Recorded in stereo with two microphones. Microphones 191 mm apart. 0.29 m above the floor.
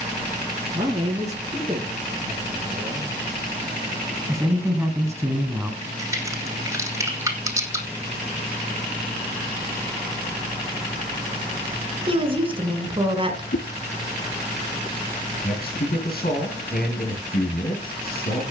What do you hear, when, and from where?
0.7 s a man speaking: 20° right (ahead or behind), 4.5 m
4.3 s a man speaking: 15° right (ahead or behind), 3 m
5.8 s a crack: 15° right (ahead or behind), 2 m
12.1 s a woman speaking: 30° right (ahead or behind), 2.5 m
13.5 s a whoosh: 85° left, 1.2 m
15.4 s a man speaking: 60° left (ahead or behind), 3 m